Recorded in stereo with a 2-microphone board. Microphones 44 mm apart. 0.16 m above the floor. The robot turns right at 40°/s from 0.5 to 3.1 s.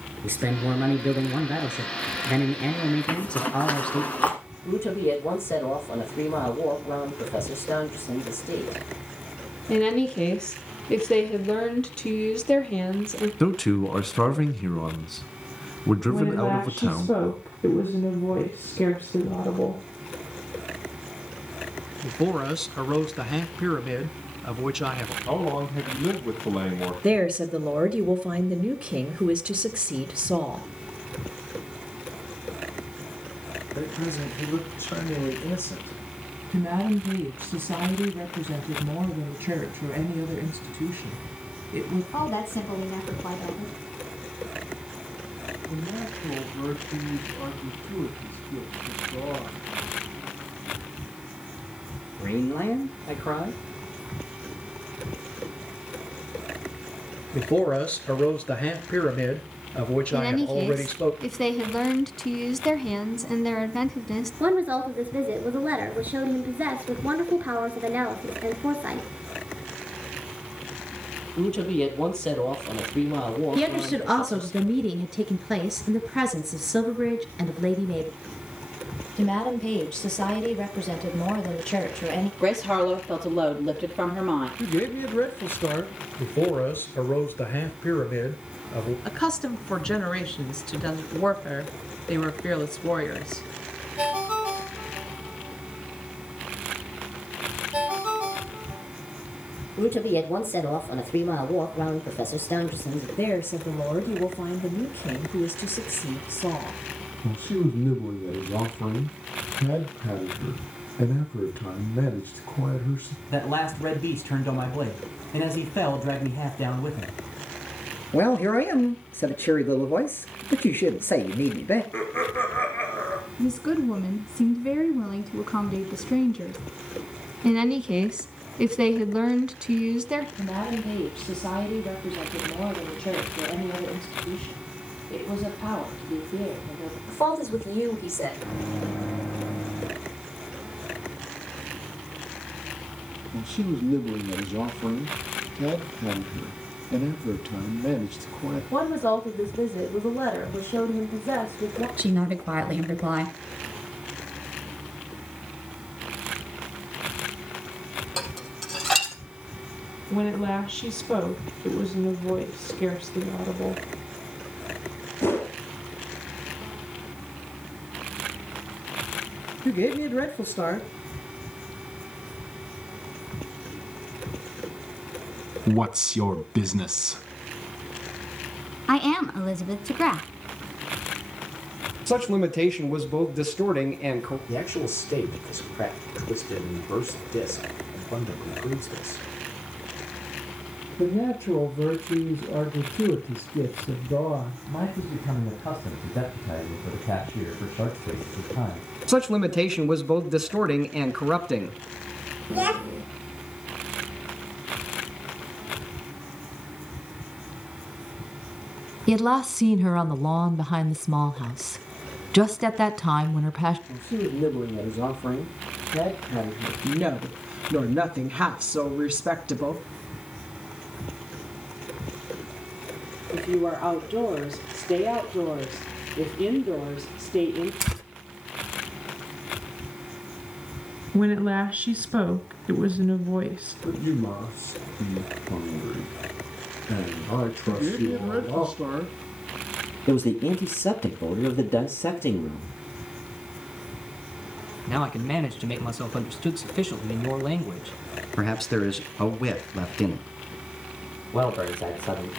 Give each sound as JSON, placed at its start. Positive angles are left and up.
{"t": 0.2, "sound": "a man speaking", "azimuth_deg": -75, "distance_m": 2.0}
{"t": 3.1, "sound": "a zipper", "side_deg": 40, "distance_m": 2.0}
{"t": 4.7, "sound": "a woman speaking", "side_deg": 65, "distance_m": 8.0}
{"t": 9.7, "sound": "a woman speaking", "side_deg": 20, "distance_m": 3.5}
{"t": 13.4, "sound": "a man speaking", "side_deg": 5, "distance_m": 1.2}
{"t": 16.1, "sound": "a woman speaking", "side_deg": 60, "distance_m": 3.0}
{"t": 22.0, "sound": "a man speaking", "side_deg": -10, "distance_m": 1.1}
{"t": 25.2, "sound": "a man speaking", "side_deg": 0, "distance_m": 4.0}
{"t": 27.0, "sound": "a woman speaking", "side_deg": -20, "distance_m": 2.0}
{"t": 33.8, "sound": "a man speaking", "side_deg": 65, "distance_m": 5.5}
{"t": 36.5, "sound": "a woman speaking", "side_deg": -50, "distance_m": 2.0}
{"t": 42.1, "sound": "a woman speaking", "side_deg": 75, "distance_m": 5.5}
{"t": 45.7, "sound": "a man speaking", "side_deg": 45, "distance_m": 8.5}
{"t": 52.2, "sound": "a man speaking", "side_deg": 65, "distance_m": 4.5}
{"t": 57.3, "sound": "a man speaking", "side_deg": 30, "distance_m": 3.0}
{"t": 60.1, "sound": "a woman speaking", "side_deg": 5, "distance_m": 1.1}
{"t": 64.4, "sound": "a woman speaking", "side_deg": -40, "distance_m": 1.9}
{"t": 71.4, "sound": "a woman speaking", "side_deg": 15, "distance_m": 4.5}
{"t": 73.5, "sound": "a woman speaking", "side_deg": -5, "distance_m": 3.0}
{"t": 79.2, "sound": "a woman speaking", "side_deg": 15, "distance_m": 4.0}
{"t": 82.4, "sound": "a woman speaking", "side_deg": -10, "distance_m": 4.5}
{"t": 84.6, "sound": "a man speaking", "side_deg": 60, "distance_m": 2.5}
{"t": 86.2, "sound": "a man speaking", "side_deg": 50, "distance_m": 2.5}
{"t": 89.0, "sound": "a woman speaking", "side_deg": 15, "distance_m": 2.0}
{"t": 94.0, "sound": "a ringtone", "side_deg": -25, "distance_m": 4.0}
{"t": 99.8, "sound": "a woman speaking", "side_deg": 55, "distance_m": 3.5}
{"t": 103.2, "sound": "a woman speaking", "side_deg": 60, "distance_m": 3.5}
{"t": 107.2, "sound": "a man speaking", "side_deg": 45, "distance_m": 7.0}
{"t": 113.3, "sound": "a man speaking", "side_deg": 70, "distance_m": 4.5}
{"t": 118.1, "sound": "a man speaking", "side_deg": 60, "distance_m": 2.5}
{"t": 121.9, "sound": "laughter", "side_deg": 60, "distance_m": 2.5}
{"t": 123.4, "sound": "a woman speaking", "side_deg": 15, "distance_m": 1.2}
{"t": 127.4, "sound": "a woman speaking", "side_deg": -20, "distance_m": 1.2}
{"t": 130.4, "sound": "a woman speaking", "side_deg": 20, "distance_m": 5.5}
{"t": 137.1, "sound": "a woman speaking", "side_deg": 80, "distance_m": 6.5}
{"t": 138.4, "sound": "a microwave", "side_deg": 35, "distance_m": 6.5}
{"t": 143.3, "sound": "a man speaking", "side_deg": -5, "distance_m": 4.5}
{"t": 148.7, "sound": "a woman speaking", "side_deg": 65, "distance_m": 7.5}
{"t": 152.0, "sound": "a woman speaking", "side_deg": -35, "distance_m": 2.5}
{"t": 158.2, "sound": "dishes clattering", "side_deg": 5, "distance_m": 3.5}
{"t": 160.1, "sound": "a woman speaking", "side_deg": 15, "distance_m": 3.5}
{"t": 165.2, "sound": "a whoosh", "side_deg": 70, "distance_m": 4.0}
{"t": 169.7, "sound": "a man speaking", "side_deg": 55, "distance_m": 2.5}
{"t": 175.7, "sound": "a man speaking", "side_deg": -15, "distance_m": 1.1}
{"t": 178.9, "sound": "a woman speaking", "side_deg": 10, "distance_m": 1.1}
{"t": 182.1, "sound": "a man speaking", "side_deg": 0, "distance_m": 2.5}
{"t": 184.5, "sound": "a man speaking", "side_deg": 75, "distance_m": 6.5}
{"t": 191.0, "sound": "a man speaking", "side_deg": 80, "distance_m": 7.5}
{"t": 194.7, "sound": "a man speaking", "side_deg": 80, "distance_m": 5.0}
{"t": 199.1, "sound": "a man speaking", "side_deg": -15, "distance_m": 1.4}
{"t": 202.5, "sound": "a child speaking", "side_deg": -40, "distance_m": 2.0}
{"t": 209.1, "sound": "a woman speaking", "side_deg": -5, "distance_m": 1.1}
{"t": 213.9, "sound": "a man speaking", "side_deg": 65, "distance_m": 8.5}
{"t": 216.8, "sound": "a woman speaking", "side_deg": -30, "distance_m": 1.5}
{"t": 223.3, "sound": "a woman speaking", "side_deg": -15, "distance_m": 4.5}
{"t": 227.8, "sound": "tearing paper", "side_deg": -5, "distance_m": 1.7}
{"t": 231.1, "sound": "a woman speaking", "side_deg": -35, "distance_m": 1.9}
{"t": 233.8, "sound": "a man speaking", "side_deg": 75, "distance_m": 6.0}
{"t": 237.7, "sound": "a man speaking", "side_deg": -25, "distance_m": 2.0}
{"t": 240.1, "sound": "a man speaking", "side_deg": 70, "distance_m": 3.0}
{"t": 244.9, "sound": "a man speaking", "side_deg": -5, "distance_m": 1.3}
{"t": 248.4, "sound": "a man speaking", "side_deg": 10, "distance_m": 1.5}
{"t": 251.3, "sound": "a man speaking", "side_deg": 30, "distance_m": 4.5}